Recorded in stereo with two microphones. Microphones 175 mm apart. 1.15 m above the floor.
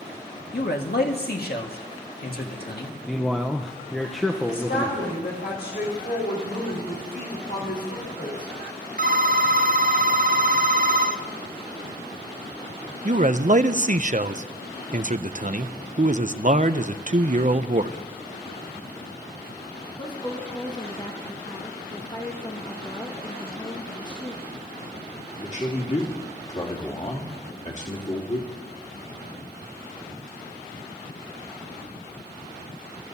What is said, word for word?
You're as light as seashells, answered the tunny. Meanwhile, you're cheerful. Exactly, that had straightforward movement with feet upon his whiskers. You're as light as seashells, answered the tunny, who was as large as a two-year-old horse. Let's go cold and back to the house and fire from above and behind the street. What shall we do? Try to go on and sneak over?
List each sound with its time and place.
0.5 s a man speaking: 65° left (ahead or behind), 1.6 m
3.1 s a man speaking: centre (ahead or behind), 0.8 m
4.5 s a woman speaking: 70° left (ahead or behind), 4.5 m
9.0 s a phone ringing: 55° right (ahead or behind), 0.5 m
13.1 s a man speaking: 45° right (ahead or behind), 0.5 m
20.0 s a woman speaking: 25° left (ahead or behind), 1.6 m
25.4 s a man speaking: 45° left (ahead or behind), 3 m